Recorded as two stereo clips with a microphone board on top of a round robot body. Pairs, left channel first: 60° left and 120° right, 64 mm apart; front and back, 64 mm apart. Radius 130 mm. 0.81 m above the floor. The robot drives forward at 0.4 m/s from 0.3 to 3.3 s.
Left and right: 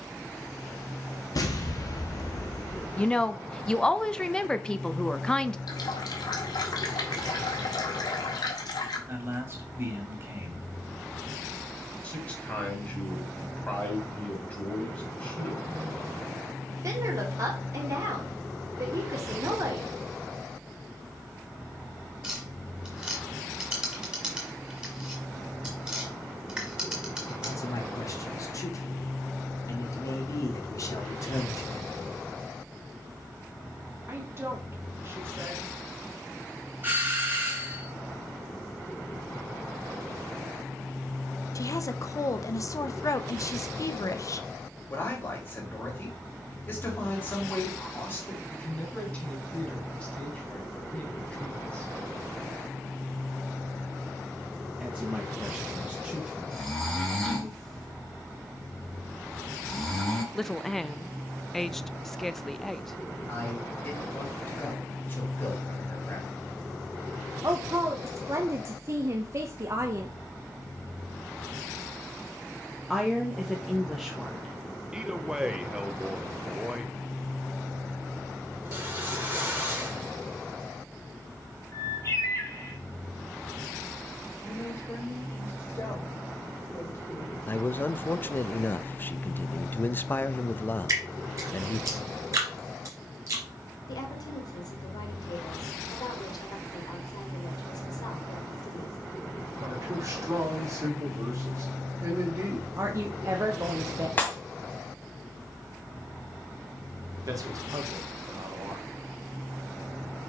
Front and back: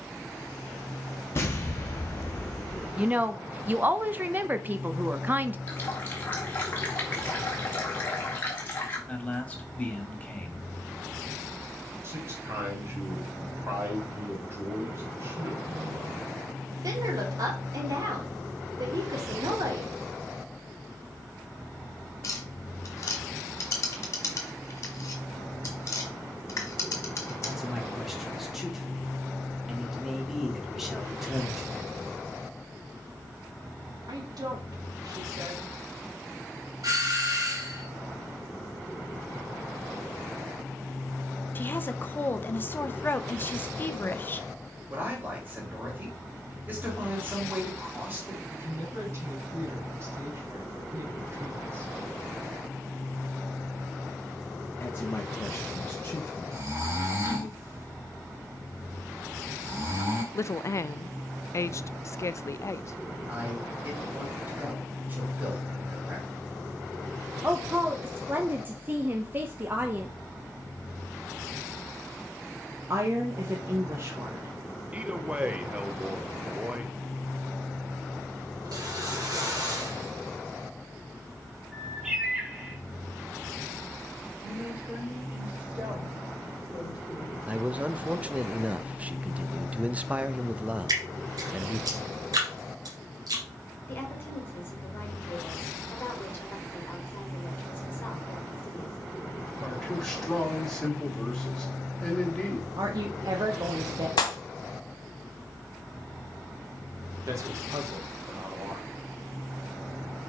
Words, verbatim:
You know, you always remember people who are kind. At last, the end came. Six times you five me of joys and strength. Fiddler looked up and down, but he could see nobody. Answer my questions truthfully, and it may be that we shall return to you. I don't, she said. She has a cold and a sore throat, and she's feverish. What I'd like, said Dorothy, is to find some way to cross them. We can never enter the theater with stage fright or fear between us. Answer my questions truthfully. Little Anne, aged scarcely eight. I didn't want to go until Billy cleared her breath. Oh, Paul, it was splendid to see him face the audience. Iron is an English word. Eat away, hellborn boy. You may turn me into stone, said Billy. I was unfortunate enough, she continued, to inspire him with love, and he... The appurtenances of the writing tables, about which Alexei Alexandrovitch was himself very fastidious, are two strong, simple verses. And indeed... Aren't you ever going to bed? Bessie was puzzled, but not alarmed.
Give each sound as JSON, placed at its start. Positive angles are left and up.
{"t": 1.4, "sound": "an explosion", "azimuth_deg": 45, "distance_m": 2.5}
{"t": 3.0, "sound": "a woman speaking", "azimuth_deg": 120, "distance_m": 0.8}
{"t": 5.7, "sound": "a running tap", "azimuth_deg": 60, "distance_m": 1.8}
{"t": 9.1, "sound": "a man speaking", "azimuth_deg": -70, "distance_m": 2.5}
{"t": 12.0, "sound": "a man speaking", "azimuth_deg": 130, "distance_m": 3.5}
{"t": 16.7, "sound": "a woman speaking", "azimuth_deg": -155, "distance_m": 3.0}
{"t": 22.2, "sound": "tapping", "azimuth_deg": -45, "distance_m": 1.4}
{"t": 27.4, "sound": "a man speaking", "azimuth_deg": 95, "distance_m": 2.0}
{"t": 34.1, "sound": "a woman speaking", "azimuth_deg": -170, "distance_m": 2.5}
{"t": 36.8, "sound": "a doorbell", "azimuth_deg": -175, "distance_m": 2.5}
{"t": 41.5, "sound": "a woman speaking", "azimuth_deg": 50, "distance_m": 0.9}
{"t": 44.9, "sound": "a man speaking", "azimuth_deg": 115, "distance_m": 3.5}
{"t": 48.5, "sound": "a man speaking", "azimuth_deg": 130, "distance_m": 3.5}
{"t": 54.8, "sound": "a man speaking", "azimuth_deg": -50, "distance_m": 1.0}
{"t": 56.5, "sound": "snoring", "azimuth_deg": 140, "distance_m": 3.0}
{"t": 60.3, "sound": "a woman speaking", "azimuth_deg": -25, "distance_m": 0.5}
{"t": 63.3, "sound": "a man speaking", "azimuth_deg": 115, "distance_m": 4.0}
{"t": 67.4, "sound": "a woman speaking", "azimuth_deg": -135, "distance_m": 1.0}
{"t": 72.9, "sound": "a woman speaking", "azimuth_deg": 150, "distance_m": 1.5}
{"t": 74.9, "sound": "a man speaking", "azimuth_deg": 180, "distance_m": 0.9}
{"t": 78.7, "sound": "a whoosh", "azimuth_deg": -175, "distance_m": 3.0}
{"t": 81.7, "sound": "a bird", "azimuth_deg": 100, "distance_m": 2.0}
{"t": 84.4, "sound": "a woman speaking", "azimuth_deg": 115, "distance_m": 3.5}
{"t": 87.5, "sound": "a man speaking", "azimuth_deg": 115, "distance_m": 0.6}
{"t": 90.9, "sound": "dripping", "azimuth_deg": -160, "distance_m": 2.0}
{"t": 93.9, "sound": "a woman speaking", "azimuth_deg": 60, "distance_m": 2.5}
{"t": 99.6, "sound": "a man speaking", "azimuth_deg": -80, "distance_m": 2.5}
{"t": 102.8, "sound": "a woman speaking", "azimuth_deg": -165, "distance_m": 1.1}
{"t": 104.2, "sound": "a pop", "azimuth_deg": -5, "distance_m": 0.7}
{"t": 107.3, "sound": "a man speaking", "azimuth_deg": -145, "distance_m": 2.5}